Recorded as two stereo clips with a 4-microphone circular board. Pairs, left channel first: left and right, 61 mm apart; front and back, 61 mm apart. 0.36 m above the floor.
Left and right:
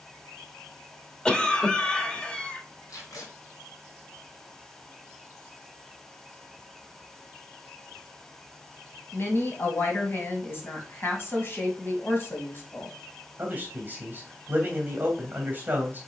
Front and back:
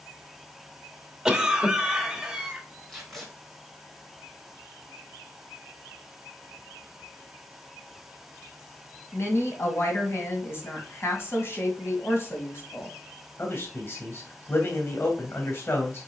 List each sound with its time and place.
1.2 s a cough: 125° left, 1.1 m
2.9 s tape being pulled: 85° left, 3 m
9.1 s a woman speaking: 45° left, 2.5 m
13.4 s a man speaking: 40° right, 2 m